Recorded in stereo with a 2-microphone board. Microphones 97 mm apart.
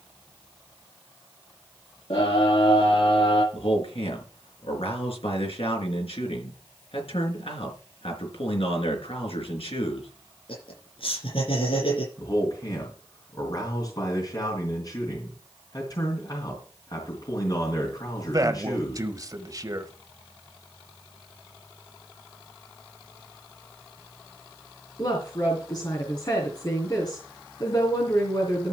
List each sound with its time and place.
2.1 s a scream: 75° left (ahead or behind), 5.5 m; by 3.4 s 70° left (ahead or behind), 6 m
3.5 s a man speaking: 75° left (ahead or behind), 3.5 m
10.5 s laughter: 65° left (ahead or behind), 8 m
12.2 s a man speaking: 45° left (ahead or behind), 3.5 m
18.3 s a man speaking: 35° right (ahead or behind), 1.1 m
25.0 s a woman speaking: 45° left (ahead or behind), 3 m